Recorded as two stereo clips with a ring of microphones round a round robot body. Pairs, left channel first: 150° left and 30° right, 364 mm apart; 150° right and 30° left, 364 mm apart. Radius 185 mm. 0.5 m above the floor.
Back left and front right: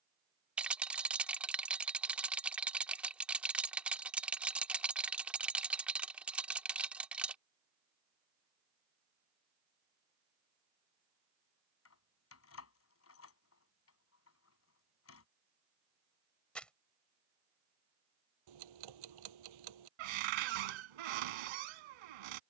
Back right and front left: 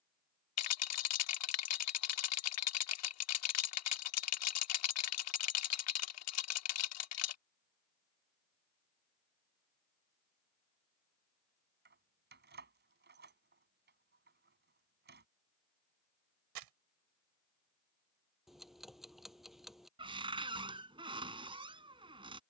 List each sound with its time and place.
0.6 s a rattle: 115° right
11.8 s keys jangling: 95° left
16.6 s crumpling: 65° left
18.5 s ticking: 60° right
20.0 s a cupboard door: 50° right